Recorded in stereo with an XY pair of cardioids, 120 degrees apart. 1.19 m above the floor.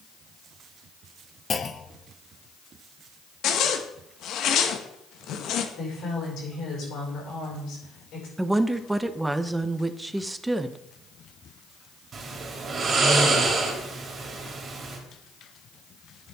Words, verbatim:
They fell into his while her arms... I wondered what it was on which she stood.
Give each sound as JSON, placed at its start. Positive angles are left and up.
{"t": 1.5, "sound": "a clunk", "azimuth_deg": 30, "distance_m": 0.6}
{"t": 3.4, "sound": "a zipper", "azimuth_deg": 65, "distance_m": 1.0}
{"t": 5.8, "sound": "a woman speaking", "azimuth_deg": 65, "distance_m": 5.0}
{"t": 8.4, "sound": "a woman speaking", "azimuth_deg": -15, "distance_m": 0.6}
{"t": 12.1, "sound": "snoring", "azimuth_deg": -45, "distance_m": 2.5}